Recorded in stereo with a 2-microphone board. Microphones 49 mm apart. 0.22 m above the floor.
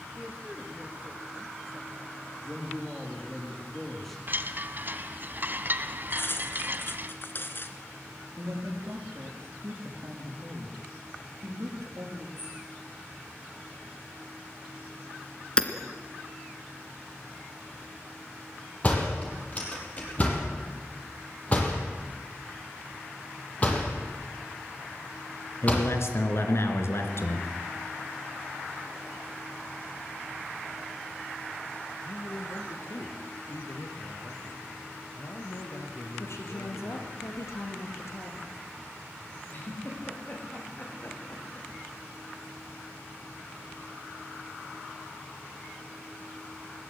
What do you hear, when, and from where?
0.1 s a woman speaking: 5° right (ahead or behind), 3.5 m
2.4 s a man speaking: 5° left (ahead or behind), 5.5 m
4.3 s a chime: 40° right (ahead or behind), 1.2 m
6.1 s cutlery clinking: 50° left (ahead or behind), 1.9 m
8.4 s a man speaking: 65° right (ahead or behind), 6 m
12.4 s a bird: 70° left (ahead or behind), 6 m
15.6 s hammering: 20° left (ahead or behind), 2 m
18.8 s a door slam: 30° left (ahead or behind), 5.5 m
25.6 s a man speaking: 65° left (ahead or behind), 3 m
32.0 s a man speaking: 70° left (ahead or behind), 4 m
36.2 s a woman speaking: 70° left (ahead or behind), 4.5 m
39.5 s a giggle: 40° left (ahead or behind), 6.5 m